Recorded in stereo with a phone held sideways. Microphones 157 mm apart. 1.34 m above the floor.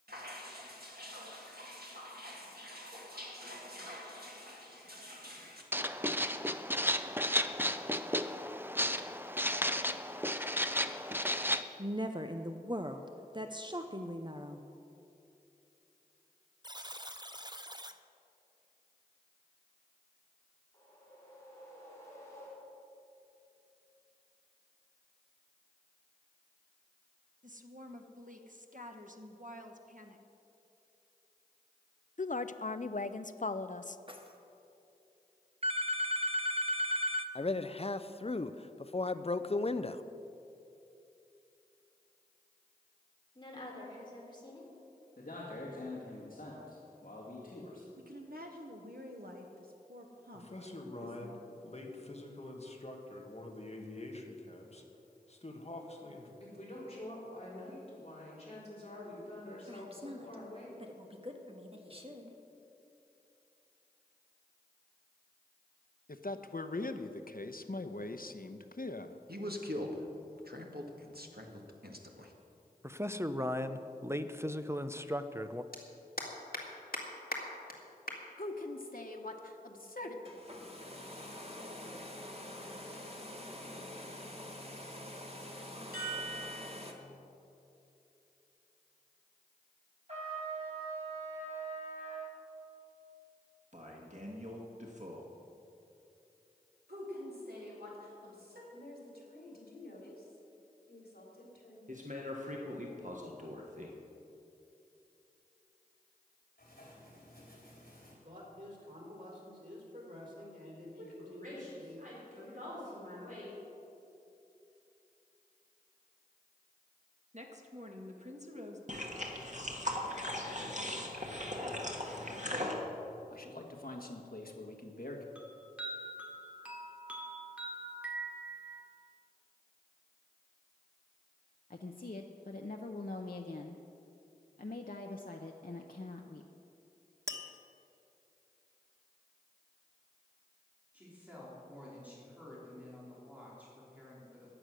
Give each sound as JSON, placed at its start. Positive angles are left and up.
{"t": 0.1, "sound": "dripping", "side_deg": -80, "distance_m": 1.8}
{"t": 5.7, "sound": "writing", "side_deg": -15, "distance_m": 0.5}
{"t": 11.8, "sound": "a woman speaking", "side_deg": -30, "distance_m": 0.6}
{"t": 16.6, "sound": "a buzzer", "side_deg": -30, "distance_m": 0.6}
{"t": 20.7, "sound": "a whoosh", "side_deg": 20, "distance_m": 3.5}
{"t": 27.4, "sound": "a woman speaking", "side_deg": -55, "distance_m": 1.1}
{"t": 32.2, "sound": "a woman speaking", "side_deg": 55, "distance_m": 0.5}
{"t": 34.1, "sound": "keys jangling", "side_deg": -35, "distance_m": 1.2}
{"t": 35.6, "sound": "a phone ringing", "side_deg": -40, "distance_m": 0.6}
{"t": 37.4, "sound": "a man speaking", "side_deg": 40, "distance_m": 0.5}
{"t": 43.4, "sound": "a woman speaking", "side_deg": 30, "distance_m": 3.0}
{"t": 45.2, "sound": "a man speaking", "side_deg": 65, "distance_m": 2.5}
{"t": 48.0, "sound": "a woman speaking", "side_deg": -75, "distance_m": 1.0}
{"t": 50.3, "sound": "a man speaking", "side_deg": 45, "distance_m": 1.7}
{"t": 56.4, "sound": "a woman speaking", "side_deg": 40, "distance_m": 4.0}
{"t": 59.7, "sound": "a woman speaking", "side_deg": -35, "distance_m": 1.5}
{"t": 66.1, "sound": "a man speaking", "side_deg": 65, "distance_m": 0.7}
{"t": 69.3, "sound": "a man speaking", "side_deg": -80, "distance_m": 1.7}
{"t": 72.8, "sound": "a man speaking", "side_deg": -15, "distance_m": 0.6}
{"t": 75.7, "sound": "a clap", "side_deg": 70, "distance_m": 1.8}
{"t": 78.4, "sound": "a woman speaking", "side_deg": 65, "distance_m": 1.1}
{"t": 80.2, "sound": "a hair dryer", "side_deg": -40, "distance_m": 1.4}
{"t": 85.9, "sound": "a chime", "side_deg": -70, "distance_m": 4.5}
{"t": 90.1, "sound": "a trumpet", "side_deg": -45, "distance_m": 3.5}
{"t": 93.7, "sound": "a man speaking", "side_deg": -50, "distance_m": 1.5}
{"t": 96.9, "sound": "a woman speaking", "side_deg": -80, "distance_m": 3.5}
{"t": 98.7, "sound": "a woman speaking", "side_deg": 75, "distance_m": 3.5}
{"t": 101.9, "sound": "a man speaking", "side_deg": -55, "distance_m": 1.4}
{"t": 106.6, "sound": "writing", "side_deg": 75, "distance_m": 4.0}
{"t": 108.2, "sound": "a man speaking", "side_deg": -60, "distance_m": 4.0}
{"t": 111.0, "sound": "a woman speaking", "side_deg": -55, "distance_m": 4.5}
{"t": 117.3, "sound": "a woman speaking", "side_deg": -50, "distance_m": 1.6}
{"t": 118.9, "sound": "chewing", "side_deg": -50, "distance_m": 1.6}
{"t": 123.3, "sound": "a man speaking", "side_deg": 70, "distance_m": 1.5}
{"t": 125.3, "sound": "a chime", "side_deg": -10, "distance_m": 1.8}
{"t": 131.7, "sound": "a woman speaking", "side_deg": 65, "distance_m": 0.7}
{"t": 137.3, "sound": "tapping", "side_deg": -20, "distance_m": 1.2}
{"t": 140.9, "sound": "a woman speaking", "side_deg": -10, "distance_m": 3.5}